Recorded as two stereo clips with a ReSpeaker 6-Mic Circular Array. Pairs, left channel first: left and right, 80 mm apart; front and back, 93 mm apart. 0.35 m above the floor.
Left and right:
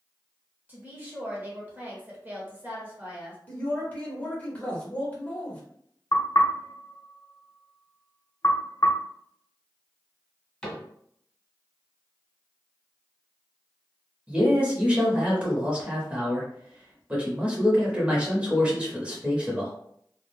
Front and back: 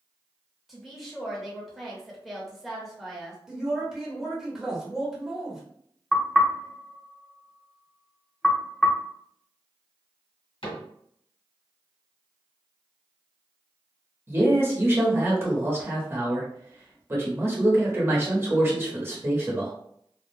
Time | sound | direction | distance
0.7 | a woman speaking | 95° right | 1.0 m
3.5 | a man speaking | 105° left | 1.1 m
6.1 | knocking | 85° left | 0.7 m
10.6 | a cupboard door | 10° left | 1.5 m
14.3 | a man speaking | 150° right | 0.9 m